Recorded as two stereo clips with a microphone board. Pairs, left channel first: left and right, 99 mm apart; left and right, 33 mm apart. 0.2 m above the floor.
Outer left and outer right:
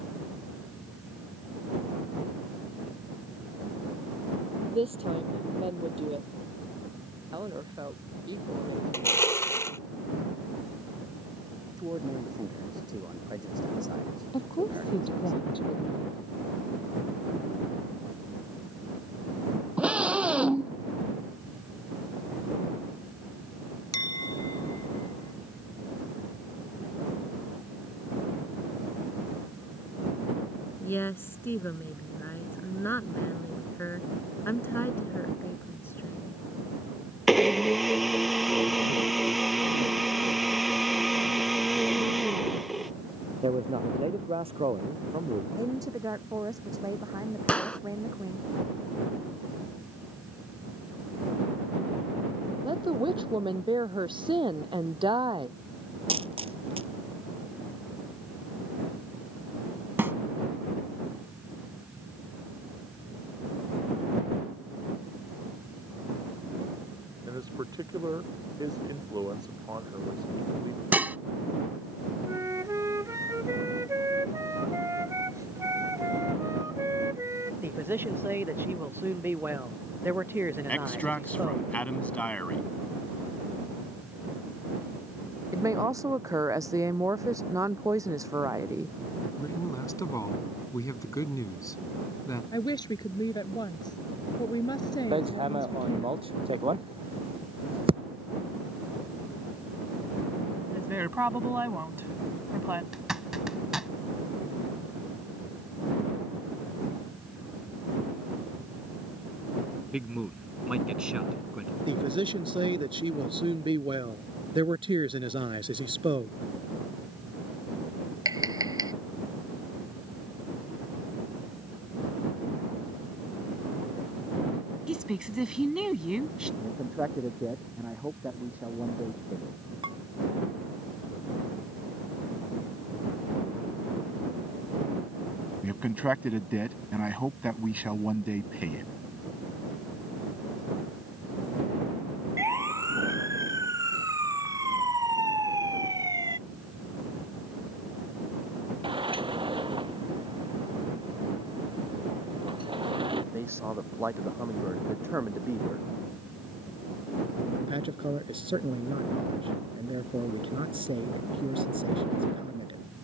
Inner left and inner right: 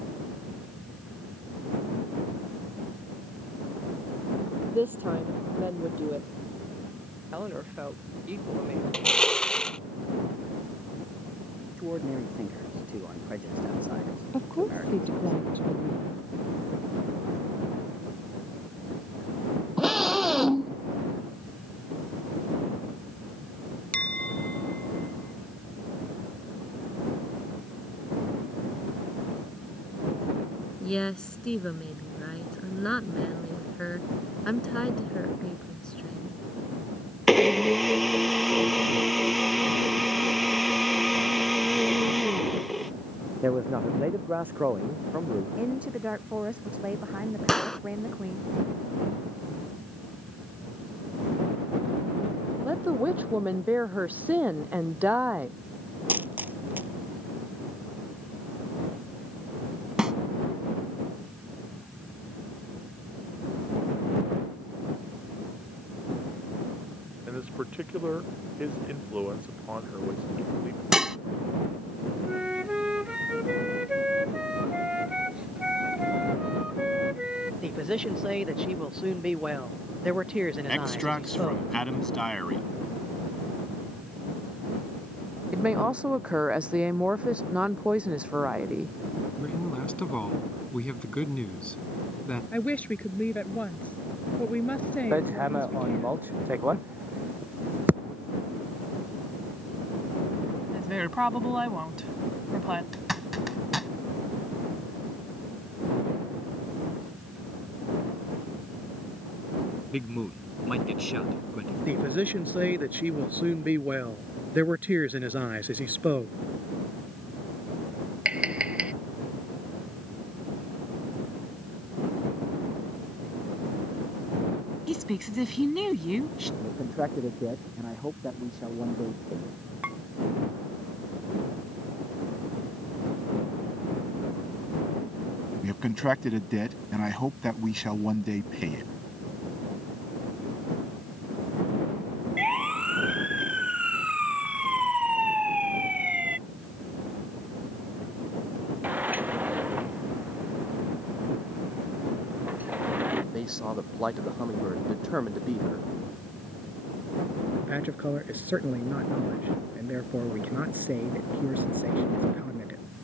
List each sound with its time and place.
4.7 s a woman speaking: 75° right (ahead or behind)
7.3 s a woman speaking: 45° right (ahead or behind)
8.9 s crushing: 25° left (ahead or behind)
11.8 s a man speaking: 45° right (ahead or behind)
14.3 s a woman speaking: 55° left (ahead or behind)
19.8 s a scream: 10° right (ahead or behind)
23.9 s a clink: 40° left (ahead or behind)
30.8 s a woman speaking: 25° left (ahead or behind)
37.3 s a blender: centre (ahead or behind)
43.4 s a man speaking: 70° right (ahead or behind)
45.6 s a woman speaking: 35° right (ahead or behind)
47.5 s a gunshot: 10° left (ahead or behind)
52.6 s a woman speaking: 55° right (ahead or behind)
56.1 s a dropped coin: 75° right (ahead or behind)
60.0 s a snare drum: 25° right (ahead or behind)
67.3 s a man speaking: 40° right (ahead or behind)
70.9 s dishes clattering: 20° right (ahead or behind)
72.2 s a flute: 30° right (ahead or behind)
77.6 s a man speaking: 25° right (ahead or behind)
80.7 s a man speaking: 15° left (ahead or behind)
85.5 s a woman speaking: 35° right (ahead or behind)
89.4 s a man speaking: 35° left (ahead or behind)
92.5 s a woman speaking: 45° left (ahead or behind)
95.1 s hammering: 70° right (ahead or behind)
100.7 s a woman speaking: 25° right (ahead or behind)
102.9 s a zipper: 5° right (ahead or behind)
109.9 s a man speaking: 10° right (ahead or behind)
111.9 s a man speaking: 60° right (ahead or behind)
118.2 s tapping: 40° right (ahead or behind)
124.9 s a woman speaking: 10° right (ahead or behind)
126.6 s a man speaking: 15° right (ahead or behind)
129.8 s dishes clattering: 55° right (ahead or behind)
135.6 s a man speaking: 15° right (ahead or behind)
142.4 s a siren: 30° right (ahead or behind); by 146.4 s 40° right (ahead or behind)
148.8 s a sliding door: 55° right (ahead or behind)
153.3 s a man speaking: 25° right (ahead or behind)
157.6 s a man speaking: 60° right (ahead or behind)